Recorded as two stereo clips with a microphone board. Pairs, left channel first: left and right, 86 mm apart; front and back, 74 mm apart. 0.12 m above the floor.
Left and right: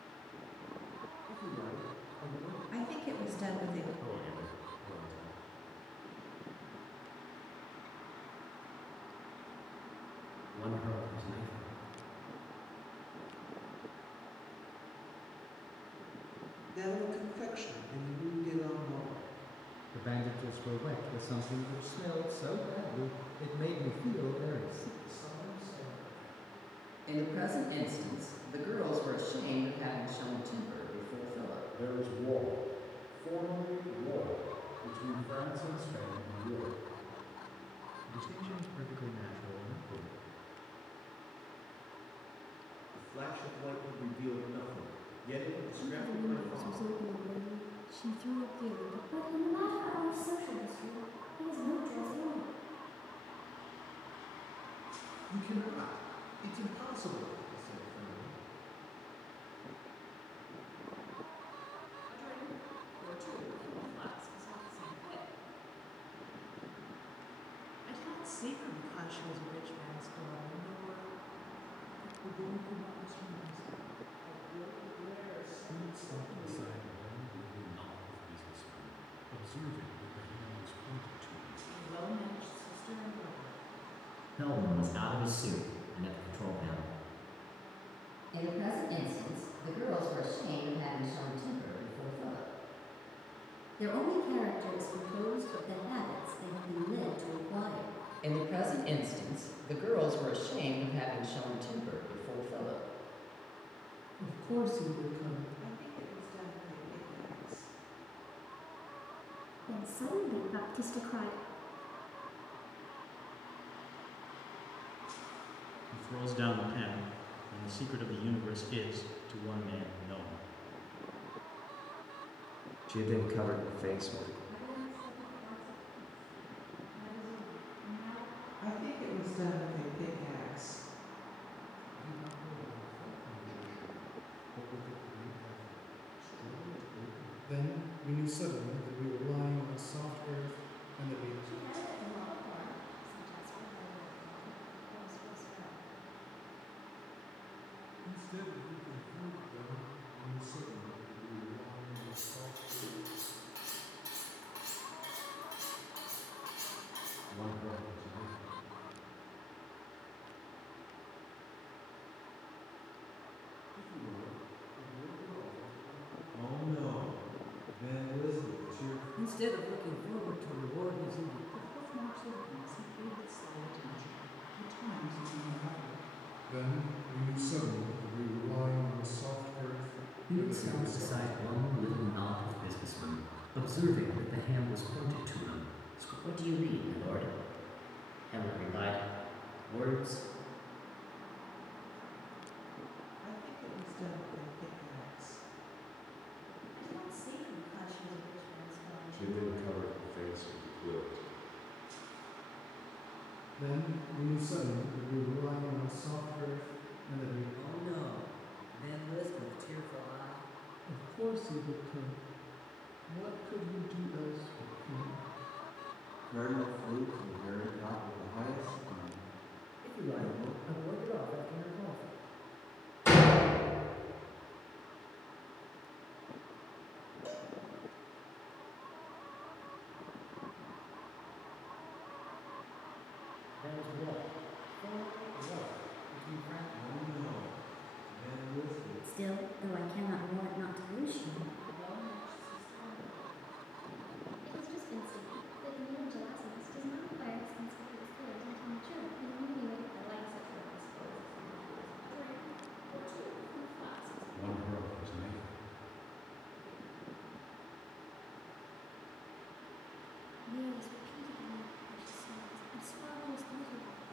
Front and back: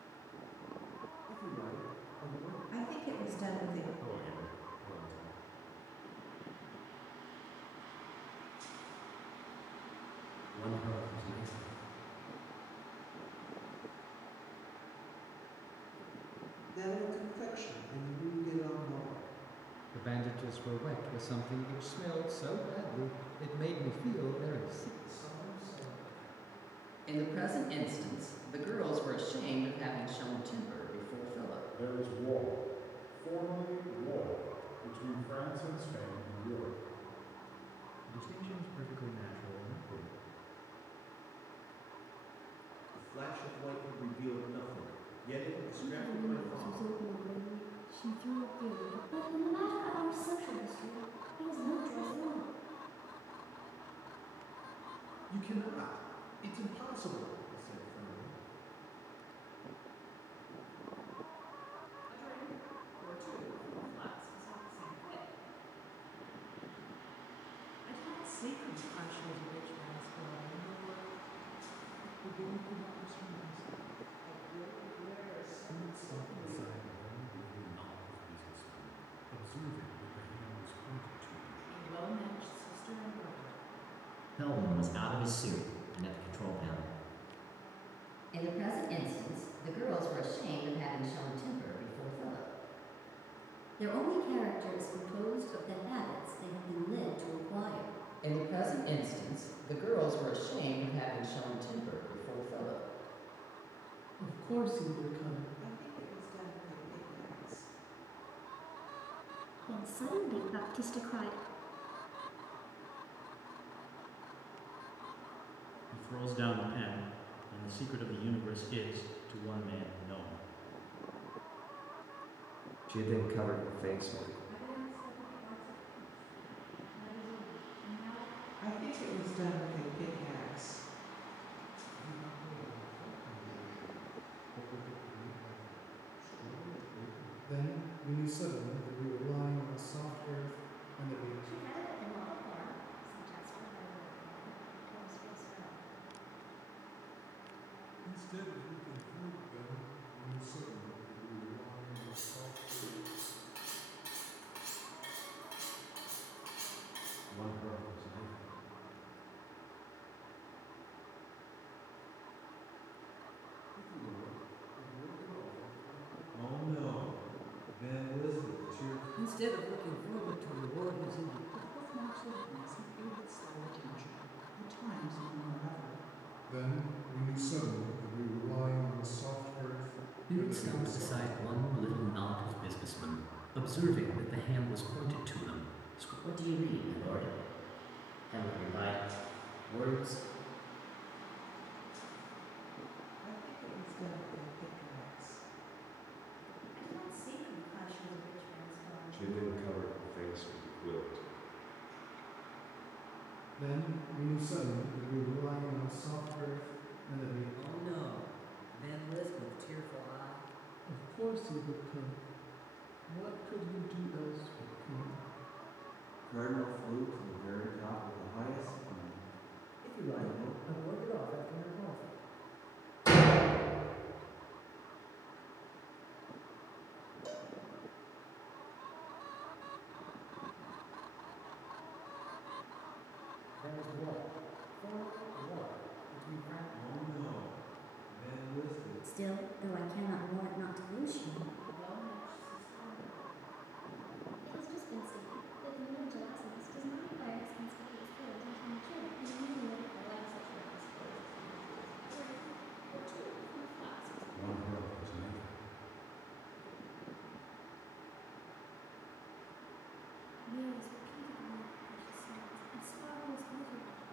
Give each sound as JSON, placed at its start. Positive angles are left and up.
{"t": 1.3, "sound": "a man speaking", "azimuth_deg": 35, "distance_m": 2.5}
{"t": 2.7, "sound": "a woman speaking", "azimuth_deg": -5, "distance_m": 1.7}
{"t": 4.0, "sound": "a man speaking", "azimuth_deg": -145, "distance_m": 1.4}
{"t": 10.5, "sound": "a man speaking", "azimuth_deg": -30, "distance_m": 1.9}
{"t": 16.8, "sound": "a woman speaking", "azimuth_deg": -5, "distance_m": 2.0}
{"t": 19.9, "sound": "a man speaking", "azimuth_deg": 90, "distance_m": 1.2}
{"t": 25.0, "sound": "a man speaking", "azimuth_deg": 165, "distance_m": 3.5}
{"t": 27.1, "sound": "a woman speaking", "azimuth_deg": -105, "distance_m": 2.0}
{"t": 31.7, "sound": "a man speaking", "azimuth_deg": 65, "distance_m": 3.5}
{"t": 38.1, "sound": "a man speaking", "azimuth_deg": -175, "distance_m": 1.4}
{"t": 42.9, "sound": "a man speaking", "azimuth_deg": 35, "distance_m": 2.0}
{"t": 45.8, "sound": "a woman speaking", "azimuth_deg": -175, "distance_m": 1.0}
{"t": 49.1, "sound": "a woman speaking", "azimuth_deg": -120, "distance_m": 1.6}
{"t": 55.3, "sound": "a man speaking", "azimuth_deg": -135, "distance_m": 2.0}
{"t": 62.1, "sound": "a woman speaking", "azimuth_deg": 5, "distance_m": 1.5}
{"t": 67.9, "sound": "a woman speaking", "azimuth_deg": 175, "distance_m": 1.3}
{"t": 72.2, "sound": "a woman speaking", "azimuth_deg": -135, "distance_m": 2.5}
{"t": 74.2, "sound": "a woman speaking", "azimuth_deg": -150, "distance_m": 2.5}
{"t": 75.7, "sound": "a man speaking", "azimuth_deg": -165, "distance_m": 1.5}
{"t": 81.7, "sound": "a woman speaking", "azimuth_deg": 140, "distance_m": 1.2}
{"t": 84.4, "sound": "a man speaking", "azimuth_deg": -65, "distance_m": 1.4}
{"t": 88.3, "sound": "a woman speaking", "azimuth_deg": -85, "distance_m": 2.5}
{"t": 93.8, "sound": "a woman speaking", "azimuth_deg": 135, "distance_m": 2.0}
{"t": 98.2, "sound": "a woman speaking", "azimuth_deg": 0, "distance_m": 2.5}
{"t": 104.2, "sound": "a woman speaking", "azimuth_deg": -120, "distance_m": 2.0}
{"t": 105.6, "sound": "a woman speaking", "azimuth_deg": -165, "distance_m": 2.5}
{"t": 109.7, "sound": "a woman speaking", "azimuth_deg": 75, "distance_m": 1.2}
{"t": 115.9, "sound": "a man speaking", "azimuth_deg": 15, "distance_m": 1.1}
{"t": 122.9, "sound": "a man speaking", "azimuth_deg": -165, "distance_m": 1.2}
{"t": 124.5, "sound": "a woman speaking", "azimuth_deg": -135, "distance_m": 2.5}
{"t": 128.6, "sound": "a woman speaking", "azimuth_deg": 80, "distance_m": 1.9}
{"t": 132.0, "sound": "a man speaking", "azimuth_deg": -175, "distance_m": 1.7}
{"t": 137.5, "sound": "a man speaking", "azimuth_deg": 0, "distance_m": 2.0}
{"t": 141.4, "sound": "a woman speaking", "azimuth_deg": 105, "distance_m": 2.5}
{"t": 148.1, "sound": "a man speaking", "azimuth_deg": -80, "distance_m": 1.4}
{"t": 149.5, "sound": "a man speaking", "azimuth_deg": 50, "distance_m": 2.5}
{"t": 151.9, "sound": "cutlery clinking", "azimuth_deg": -135, "distance_m": 2.0}
{"t": 157.3, "sound": "a man speaking", "azimuth_deg": 120, "distance_m": 2.0}
{"t": 163.8, "sound": "a man speaking", "azimuth_deg": 65, "distance_m": 2.0}
{"t": 166.3, "sound": "a man speaking", "azimuth_deg": 75, "distance_m": 1.9}
{"t": 169.2, "sound": "a man speaking", "azimuth_deg": 140, "distance_m": 1.2}
{"t": 171.5, "sound": "a woman speaking", "azimuth_deg": 100, "distance_m": 2.5}
{"t": 176.5, "sound": "a man speaking", "azimuth_deg": -145, "distance_m": 2.5}
{"t": 180.3, "sound": "a man speaking", "azimuth_deg": -90, "distance_m": 1.6}
{"t": 186.2, "sound": "a man speaking", "azimuth_deg": 160, "distance_m": 2.5}
{"t": 193.2, "sound": "a woman speaking", "azimuth_deg": 10, "distance_m": 1.3}
{"t": 196.8, "sound": "a woman speaking", "azimuth_deg": 120, "distance_m": 2.5}
{"t": 199.1, "sound": "a man speaking", "azimuth_deg": 120, "distance_m": 1.9}
{"t": 203.6, "sound": "a man speaking", "azimuth_deg": 130, "distance_m": 1.4}
{"t": 207.6, "sound": "a man speaking", "azimuth_deg": 135, "distance_m": 1.4}
{"t": 210.9, "sound": "a woman speaking", "azimuth_deg": -145, "distance_m": 1.3}
{"t": 216.3, "sound": "a man speaking", "azimuth_deg": 30, "distance_m": 2.5}
{"t": 219.8, "sound": "a man speaking", "azimuth_deg": -25, "distance_m": 2.0}
{"t": 223.1, "sound": "a door slam", "azimuth_deg": 30, "distance_m": 3.0}
{"t": 227.2, "sound": "a cowbell", "azimuth_deg": -155, "distance_m": 1.0}
{"t": 233.6, "sound": "a man speaking", "azimuth_deg": 25, "distance_m": 1.7}
{"t": 236.7, "sound": "a man speaking", "azimuth_deg": 50, "distance_m": 2.0}
{"t": 239.0, "sound": "a woman speaking", "azimuth_deg": 25, "distance_m": 1.6}
{"t": 241.6, "sound": "a woman speaking", "azimuth_deg": 175, "distance_m": 2.0}
{"t": 244.4, "sound": "a woman speaking", "azimuth_deg": 165, "distance_m": 2.5}
{"t": 249.9, "sound": "a woman speaking", "azimuth_deg": -155, "distance_m": 2.5}
{"t": 252.0, "sound": "a woman speaking", "azimuth_deg": 90, "distance_m": 3.5}
{"t": 254.3, "sound": "a man speaking", "azimuth_deg": 15, "distance_m": 2.5}
{"t": 260.5, "sound": "a woman speaking", "azimuth_deg": -175, "distance_m": 1.3}